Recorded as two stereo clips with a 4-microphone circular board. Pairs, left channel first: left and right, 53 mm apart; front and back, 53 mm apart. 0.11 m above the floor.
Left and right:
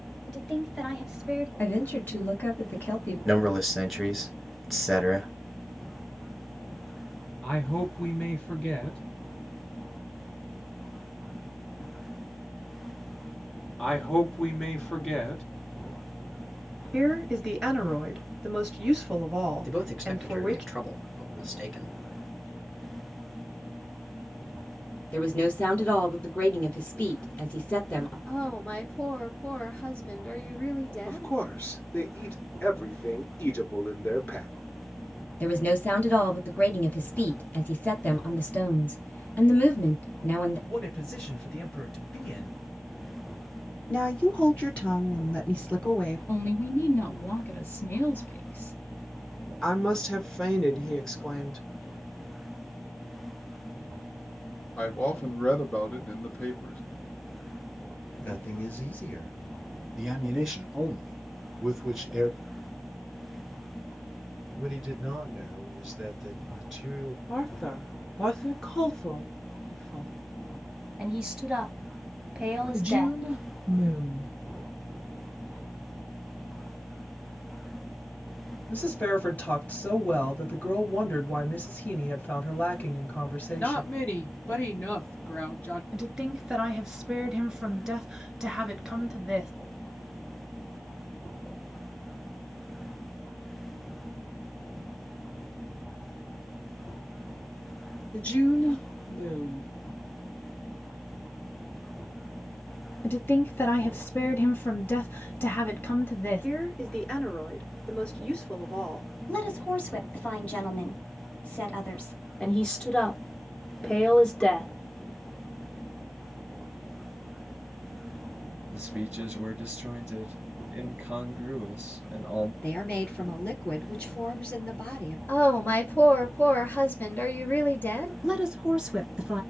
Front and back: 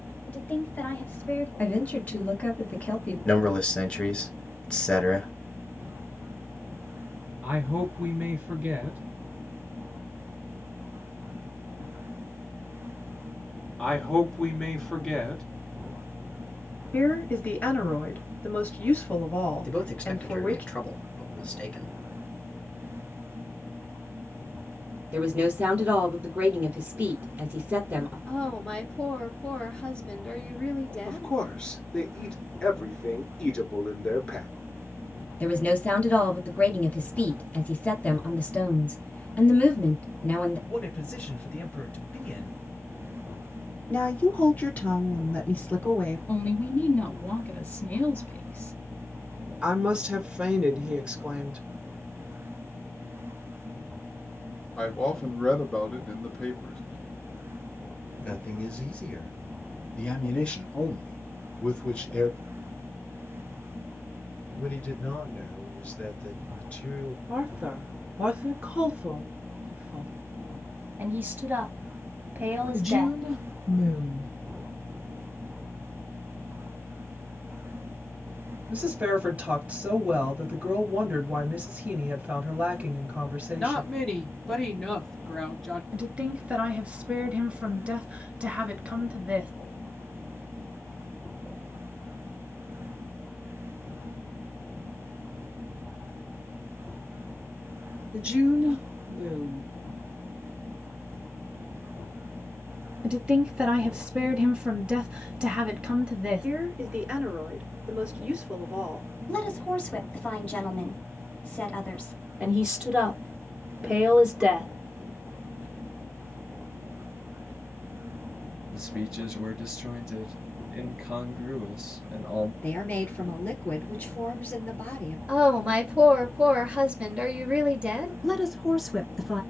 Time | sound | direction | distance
0.3 | a woman speaking | 15° left | 1.4 m
1.6 | a woman speaking | 50° left | 1.9 m
3.2 | a man speaking | straight ahead | 1.1 m
7.4 | a man speaking | 155° left | 2 m
13.8 | a man speaking | 45° left | 1.5 m
16.9 | a woman speaking | 5° left | 1.6 m
19.6 | a man speaking | 10° left | 1.6 m
25.1 | a woman speaking | 130° left | 2 m
28.3 | a woman speaking | 55° left | 1.3 m
31.1 | a man speaking | 60° left | 1.4 m
35.4 | a woman speaking | 50° left | 2 m
40.7 | a man speaking | 20° left | 1.7 m
43.9 | a woman speaking | 35° left | 1.9 m
46.3 | a woman speaking | 50° left | 1.9 m
49.6 | a woman speaking | 160° left | 1.1 m
54.8 | a man speaking | 55° left | 1.1 m
58.2 | a man speaking | 60° left | 1.8 m
60.0 | a man speaking | 10° right | 1.4 m
64.6 | a man speaking | straight ahead | 1.6 m
67.3 | a woman speaking | 160° left | 1.2 m
71.0 | a woman speaking | 165° right | 1.5 m
72.7 | a woman speaking | 115° right | 1.1 m
78.7 | a woman speaking | 140° left | 1.9 m
83.6 | a woman speaking | 80° left | 1.2 m
85.9 | a woman speaking | 155° right | 1.3 m
98.1 | a woman speaking | 135° left | 1.9 m
103.0 | a woman speaking | 120° left | 1.5 m
106.4 | a woman speaking | 140° left | 1.7 m
109.3 | a woman speaking | 55° left | 2.0 m
112.4 | a woman speaking | 135° left | 1.6 m
118.7 | a man speaking | 135° right | 1.2 m
122.6 | a woman speaking | 30° left | 1.8 m
125.3 | a woman speaking | 120° left | 1.4 m
128.2 | a woman speaking | 100° right | 1.1 m